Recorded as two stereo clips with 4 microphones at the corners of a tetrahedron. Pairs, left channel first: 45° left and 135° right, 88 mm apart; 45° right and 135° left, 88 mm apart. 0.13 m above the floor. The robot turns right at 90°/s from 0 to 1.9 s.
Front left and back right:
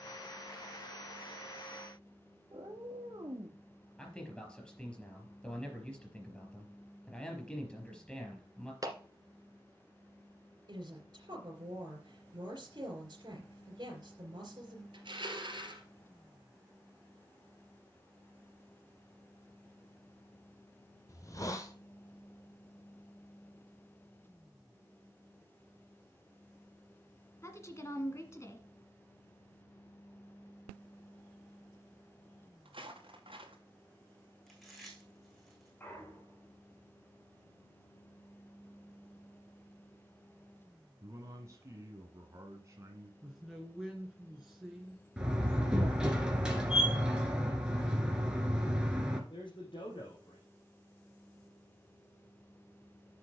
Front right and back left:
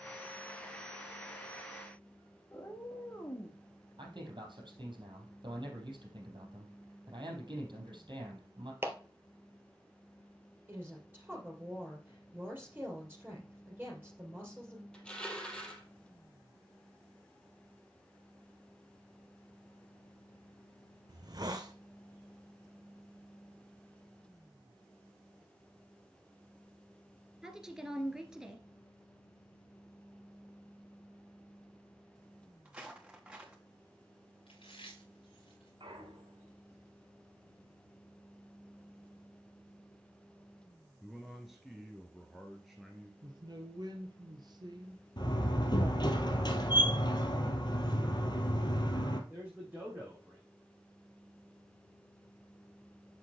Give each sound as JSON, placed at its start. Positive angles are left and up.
{"t": 2.5, "sound": "a cat meowing", "azimuth_deg": -100, "distance_m": 2.5}
{"t": 4.0, "sound": "a man speaking", "azimuth_deg": 125, "distance_m": 4.0}
{"t": 8.8, "sound": "a clap", "azimuth_deg": -170, "distance_m": 1.6}
{"t": 10.7, "sound": "a woman speaking", "azimuth_deg": -155, "distance_m": 3.0}
{"t": 14.9, "sound": "crushing", "azimuth_deg": -125, "distance_m": 2.5}
{"t": 21.1, "sound": "a hiss", "azimuth_deg": 95, "distance_m": 1.2}
{"t": 27.4, "sound": "a woman speaking", "azimuth_deg": 55, "distance_m": 1.6}
{"t": 32.6, "sound": "footsteps", "azimuth_deg": -145, "distance_m": 2.5}
{"t": 34.5, "sound": "chewing", "azimuth_deg": -45, "distance_m": 4.0}
{"t": 35.8, "sound": "a clunk", "azimuth_deg": 110, "distance_m": 4.5}
{"t": 41.0, "sound": "a man speaking", "azimuth_deg": -135, "distance_m": 1.5}
{"t": 43.2, "sound": "a man speaking", "azimuth_deg": 140, "distance_m": 2.0}
{"t": 45.2, "sound": "a door slam", "azimuth_deg": -55, "distance_m": 2.0}
{"t": 49.3, "sound": "a man speaking", "azimuth_deg": 60, "distance_m": 3.5}